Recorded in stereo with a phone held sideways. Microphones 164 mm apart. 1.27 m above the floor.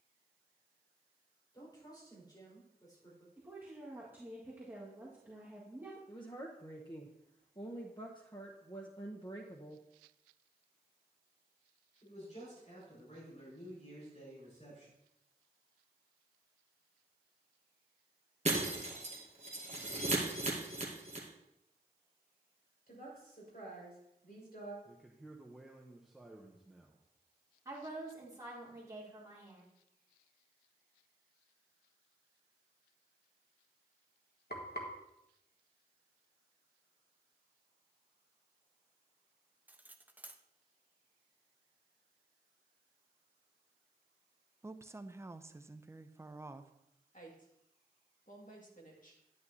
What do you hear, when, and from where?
1.5 s a woman speaking: 25° left (ahead or behind), 5 m
3.4 s a woman speaking: 15° right (ahead or behind), 1.9 m
6.1 s a woman speaking: 30° left (ahead or behind), 0.8 m
12.0 s a man speaking: 45° left (ahead or behind), 5 m
18.4 s breaking glass: 45° right (ahead or behind), 1.9 m
22.9 s a woman speaking: 65° left (ahead or behind), 4.5 m
24.9 s a man speaking: centre (ahead or behind), 0.8 m
27.6 s a woman speaking: 20° right (ahead or behind), 3 m
34.5 s frying: 75° left (ahead or behind), 1.5 m
39.7 s cutlery clinking: 10° right (ahead or behind), 0.5 m
44.6 s a woman speaking: 15° right (ahead or behind), 0.6 m
47.1 s a woman speaking: 50° left (ahead or behind), 2 m